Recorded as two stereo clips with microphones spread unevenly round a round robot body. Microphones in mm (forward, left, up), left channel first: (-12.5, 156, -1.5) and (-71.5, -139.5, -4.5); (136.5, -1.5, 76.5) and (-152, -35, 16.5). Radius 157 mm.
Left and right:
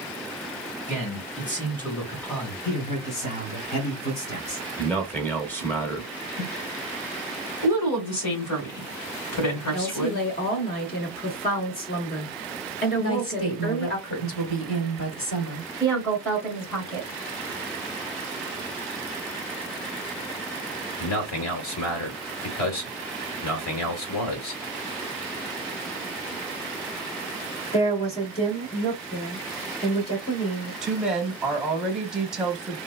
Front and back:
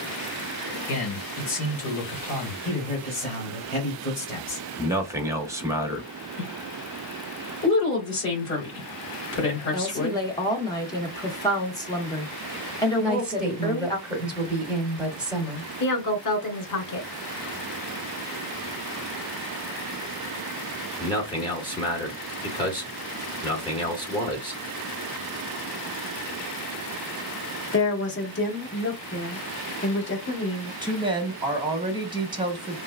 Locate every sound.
0.9 s a man speaking: 15° left, 2.5 m
2.6 s a man speaking: 70° left, 1.8 m
4.8 s a man speaking: 155° left, 1.1 m
6.4 s a woman speaking: 55° left, 1.9 m
9.7 s a woman speaking: 95° left, 1.1 m
13.0 s a woman speaking: 110° left, 1.2 m
15.8 s a woman speaking: straight ahead, 1.8 m
21.0 s a man speaking: 90° left, 1.1 m
27.7 s a woman speaking: 30° left, 1.4 m
30.8 s a woman speaking: 175° left, 1.2 m